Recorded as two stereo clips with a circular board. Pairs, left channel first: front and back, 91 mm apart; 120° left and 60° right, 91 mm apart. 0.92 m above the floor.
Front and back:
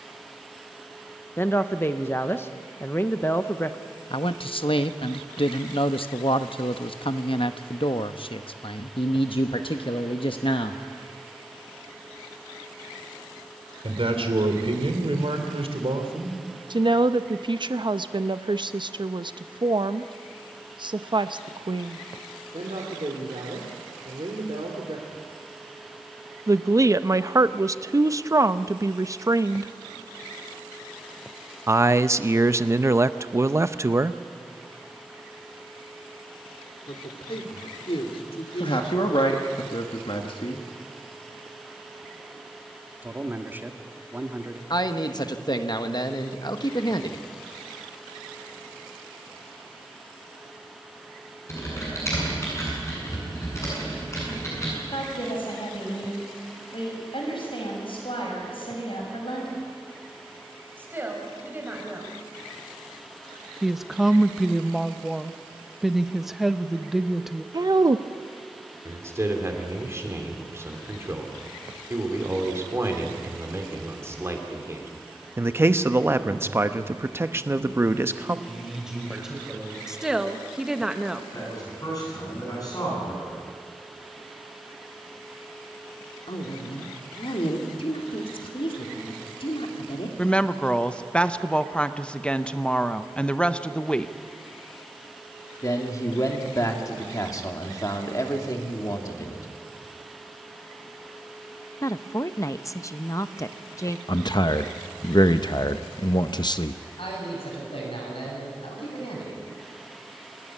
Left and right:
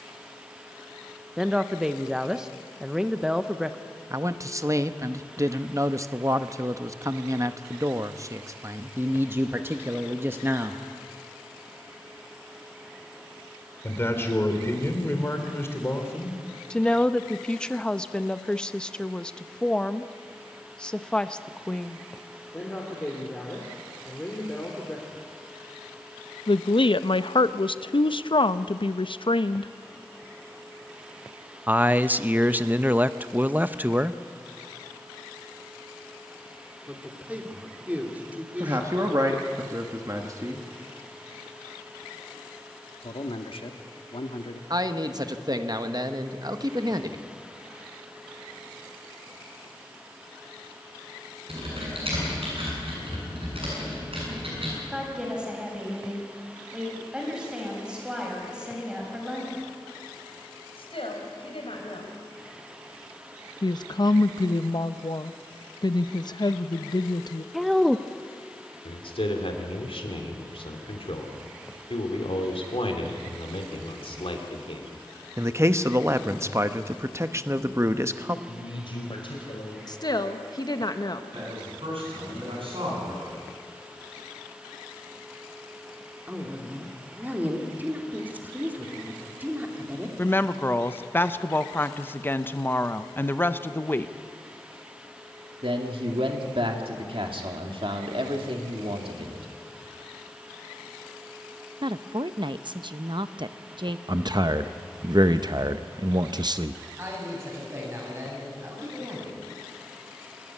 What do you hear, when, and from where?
1.4 s a woman speaking: 10° left, 0.8 m
4.1 s a man speaking: 5° right, 0.8 m
9.0 s a man speaking: straight ahead, 0.8 m
13.8 s a man speaking: 175° right, 3 m
16.7 s a woman speaking: 160° right, 0.7 m
22.5 s a woman speaking: 170° right, 2 m
26.5 s a woman speaking: 130° left, 0.6 m
31.7 s a man speaking: 130° right, 0.6 m
36.9 s a man speaking: 15° left, 2.5 m
38.6 s a man speaking: 10° right, 1.4 m
43.0 s a man speaking: 110° left, 1.5 m
44.7 s a man speaking: 30° right, 1.1 m
51.5 s typing on a keyboard: 60° right, 8.5 m
54.9 s a woman speaking: 20° left, 6.5 m
60.8 s a woman speaking: 115° left, 4.5 m
63.6 s a woman speaking: 95° left, 0.7 m
67.5 s a woman speaking: 150° right, 0.5 m
68.8 s a man speaking: 120° left, 3 m
75.4 s a man speaking: 120° right, 0.9 m
78.5 s a man speaking: 95° left, 5 m
79.9 s a woman speaking: 100° left, 1.3 m
81.3 s a man speaking: 45° right, 10 m
86.3 s a woman speaking: 10° left, 2.5 m
90.2 s a woman speaking: 70° left, 0.8 m
95.6 s a man speaking: 50° right, 2 m
101.8 s a woman speaking: 50° right, 0.6 m
104.1 s a man speaking: 30° right, 0.6 m
107.0 s a man speaking: straight ahead, 7 m